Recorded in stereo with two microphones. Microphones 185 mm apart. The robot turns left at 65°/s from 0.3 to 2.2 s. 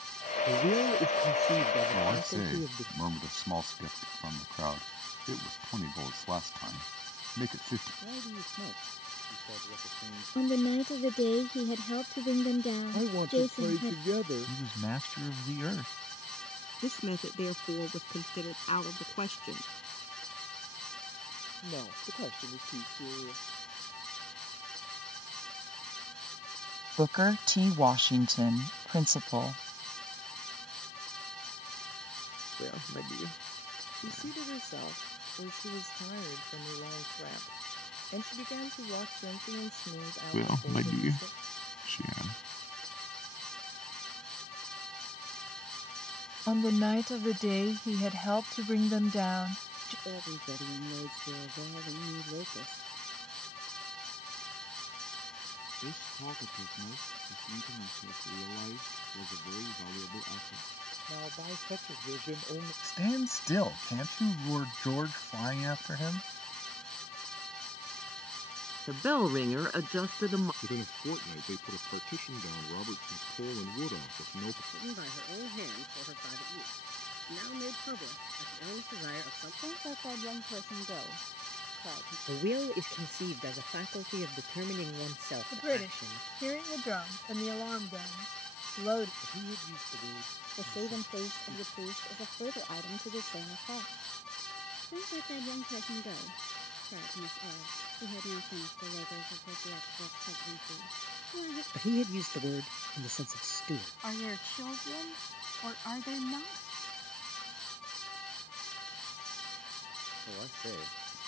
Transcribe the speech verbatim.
The wheel is conceived as a oh, faculty of the... murmured a small skeptic from the crowd. It was twenty bullets last time. Make it fifty. Why do you smoke? He said with a strange... On the night of the day he had helped to bring them down, I want Jason to play had... together. He was master of the earth. This method, therefore, was considered out of the question. No, the question is too serious. Booker T. Washington, Principal. Well, my dear. She seated herself, for she was tired from her long tramp, and she began to rock gently and smooth out. Well, my dear, she asked. On the night of the day he had helped to bring them down, everybody in Maidstone well knew Locust. This talkativeness, as Lincoln himself realized, was a very valuable asset. Now, by such a vision, only... Stand still, can't you? Roared George, flying after him. The bell ringer adjusted a... Within a fortnight, they put a partition down Robertson's coal and wood office and opened... Written by her own hand for her private use, and now made public at the earnest desire of some... Don't let that young person go. Cloud. The will is conceived as a faculty of determining oneself the to British, action. Hearing the drums and the alarm guns, loaded. Who had used the word? The shaven face of the priest is a further item to the same effect. Don't let that young person go, cried Miss Orr, who had now finished the labors of her theatrical presidency. Why? But he had used the word in the sense of steward. Are there children, or are there not? Oh, I say.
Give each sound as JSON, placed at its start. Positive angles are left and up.
{"t": 0.5, "sound": "a man speaking", "azimuth_deg": 80}
{"t": 1.9, "sound": "a man speaking", "side_deg": -10}
{"t": 8.0, "sound": "a man speaking", "side_deg": -60}
{"t": 10.3, "sound": "a woman speaking", "side_deg": 35}
{"t": 12.9, "sound": "a man speaking", "side_deg": -60}
{"t": 14.5, "sound": "a man speaking", "side_deg": 10}
{"t": 16.8, "sound": "a woman speaking", "side_deg": 40}
{"t": 21.6, "sound": "a woman speaking", "side_deg": 50}
{"t": 27.0, "sound": "a woman speaking", "side_deg": -25}
{"t": 32.6, "sound": "a man speaking", "side_deg": 85}
{"t": 34.0, "sound": "a woman speaking", "side_deg": 70}
{"t": 40.3, "sound": "a man speaking", "side_deg": 50}
{"t": 46.5, "sound": "a woman speaking", "side_deg": 0}
{"t": 50.0, "sound": "a woman speaking", "side_deg": -50}
{"t": 55.8, "sound": "a man speaking", "side_deg": 50}
{"t": 61.1, "sound": "a man speaking", "side_deg": -45}
{"t": 62.8, "sound": "a man speaking", "side_deg": 15}
{"t": 68.9, "sound": "a woman speaking", "side_deg": -10}
{"t": 70.6, "sound": "a man speaking", "side_deg": 55}
{"t": 74.7, "sound": "a man speaking", "side_deg": -70}
{"t": 79.6, "sound": "a woman speaking", "side_deg": -15}
{"t": 82.3, "sound": "a man speaking", "side_deg": -70}
{"t": 85.5, "sound": "a woman speaking", "side_deg": 5}
{"t": 89.2, "sound": "a man speaking", "side_deg": -70}
{"t": 90.6, "sound": "a woman speaking", "side_deg": 30}
{"t": 94.9, "sound": "a woman speaking", "side_deg": 40}
{"t": 101.7, "sound": "a man speaking", "side_deg": -55}
{"t": 104.0, "sound": "a woman speaking", "side_deg": 10}
{"t": 110.3, "sound": "a man speaking", "side_deg": -80}